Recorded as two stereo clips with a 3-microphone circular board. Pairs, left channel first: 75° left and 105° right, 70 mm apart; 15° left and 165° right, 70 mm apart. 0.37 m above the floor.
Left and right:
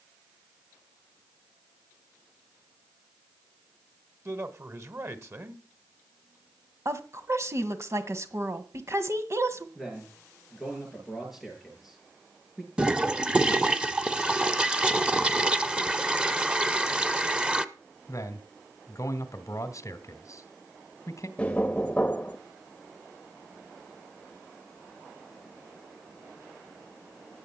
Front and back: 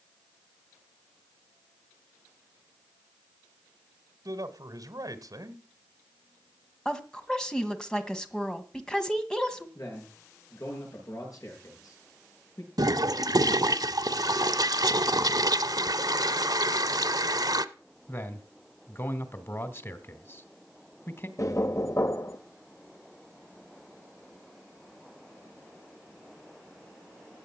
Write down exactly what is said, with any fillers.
Stood up for his rights, eh? Of course he looks like a squirrel, because he is. Then, going up a broad staircase. We... Then, going up a broad staircase. We can't...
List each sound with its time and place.
4.2 s a man speaking: 145° right, 2 m
6.8 s a woman speaking: 65° right, 2 m
9.8 s a man speaking: 20° right, 8 m
12.8 s a toilet flushing: straight behind, 0.8 m
18.1 s a man speaking: 55° left, 1.9 m
21.4 s knocking: 10° left, 0.9 m